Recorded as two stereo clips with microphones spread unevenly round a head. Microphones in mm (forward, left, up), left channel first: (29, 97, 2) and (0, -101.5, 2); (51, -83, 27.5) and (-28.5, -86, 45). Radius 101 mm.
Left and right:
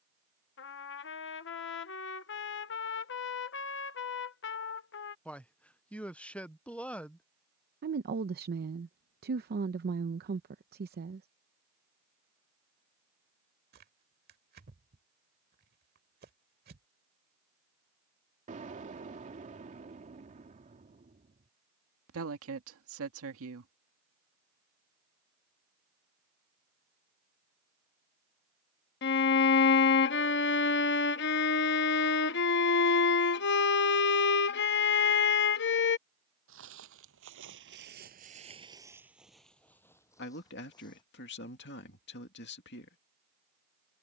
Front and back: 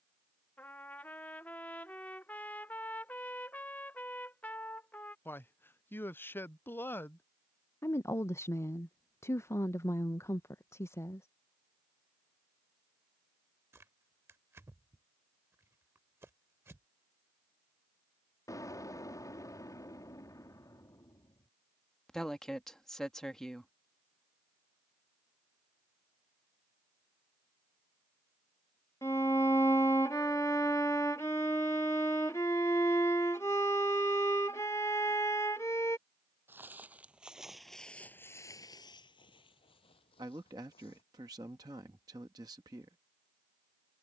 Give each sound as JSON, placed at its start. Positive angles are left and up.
{"t": 0.6, "sound": "a trumpet", "azimuth_deg": 70}
{"t": 5.2, "sound": "a man speaking", "azimuth_deg": 0}
{"t": 7.8, "sound": "a woman speaking", "azimuth_deg": -55}
{"t": 13.7, "sound": "tearing paper", "azimuth_deg": -135}
{"t": 18.5, "sound": "an explosion", "azimuth_deg": -45}
{"t": 22.1, "sound": "a woman speaking", "azimuth_deg": -80}
{"t": 29.0, "sound": "a violin", "azimuth_deg": 80}
{"t": 36.5, "sound": "footsteps", "azimuth_deg": -120}
{"t": 40.2, "sound": "a man speaking", "azimuth_deg": 120}